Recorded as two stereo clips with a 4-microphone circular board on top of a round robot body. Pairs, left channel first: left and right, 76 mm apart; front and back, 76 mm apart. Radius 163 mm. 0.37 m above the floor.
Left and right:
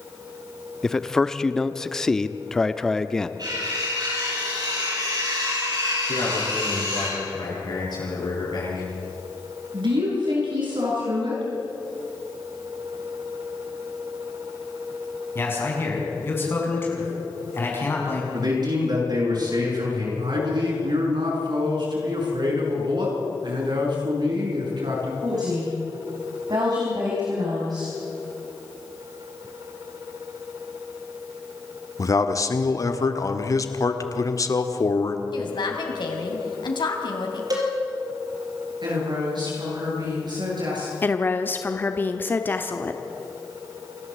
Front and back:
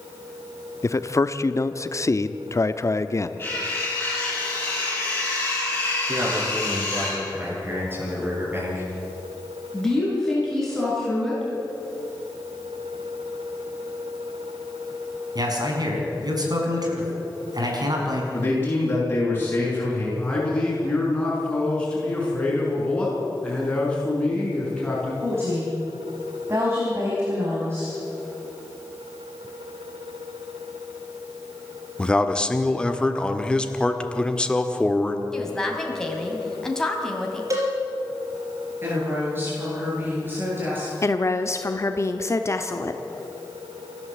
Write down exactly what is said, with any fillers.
If at first you don't succeed, try, try again. You know, like my parents on the riverbank. Do you think he saw through it? Yes, I hear it. You have spoken the truth, and I cannot blame you. They deemed that they were saved from him. I believe you're not fellows to be afraid of a bullet. And as for me, if Captain... fourteen. Belgian-baked and honest. Without a single effort on his part to put himself forward. He was laughing gaily and talking with each other. It arose from her being so desolate. It arose from her being so desolate.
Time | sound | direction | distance
0.8 | a man speaking | 10° left | 1.0 m
3.4 | cutlery clinking | 65° right | 9.5 m
6.1 | a man speaking | 120° left | 9.5 m
9.7 | a woman speaking | 85° right | 7.5 m
15.3 | a man speaking | 150° left | 5.5 m
18.3 | a man speaking | 65° right | 8 m
20.2 | a man speaking | 75° right | 5.5 m
25.2 | a woman speaking | 120° right | 5 m
32.0 | a man speaking | 75° left | 1.9 m
35.3 | a woman speaking | 80° left | 3 m
37.5 | a cowbell | 130° right | 5 m
38.8 | a woman speaking | 115° right | 9.5 m
41.0 | a woman speaking | 35° left | 1.3 m